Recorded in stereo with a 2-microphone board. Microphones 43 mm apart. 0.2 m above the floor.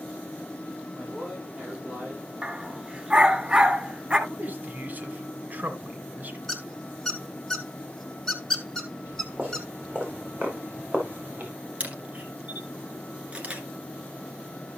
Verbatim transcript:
My boy, I replied. What is the use of troubling, Mister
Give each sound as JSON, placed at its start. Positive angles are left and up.
{"t": 0.9, "sound": "a man speaking", "side_deg": -20, "distance_m": 6.5}
{"t": 2.4, "sound": "a dog barking", "side_deg": -20, "distance_m": 1.1}
{"t": 4.3, "sound": "a man speaking", "side_deg": -40, "distance_m": 1.4}
{"t": 6.5, "sound": "a squeak", "side_deg": 10, "distance_m": 1.0}
{"t": 9.1, "sound": "footsteps", "side_deg": -25, "distance_m": 5.5}
{"t": 11.8, "sound": "a camera shutter", "side_deg": -25, "distance_m": 1.3}